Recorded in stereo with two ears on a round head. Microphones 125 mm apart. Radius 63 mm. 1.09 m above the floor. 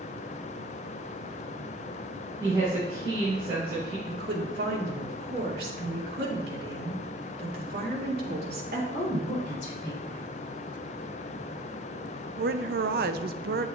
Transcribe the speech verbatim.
He has a keen sense of humor. We couldn't find him, of course, and we couldn't get in, but the fireman told us, oh, no, answered me. For in her eyes was burnt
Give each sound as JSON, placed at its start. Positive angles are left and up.
{"t": 2.4, "sound": "a woman speaking", "side_deg": -25, "distance_m": 4.5}
{"t": 4.1, "sound": "a woman speaking", "side_deg": -65, "distance_m": 2.5}
{"t": 8.9, "sound": "a woman speaking", "side_deg": 55, "distance_m": 4.0}
{"t": 12.4, "sound": "a woman speaking", "side_deg": -70, "distance_m": 0.6}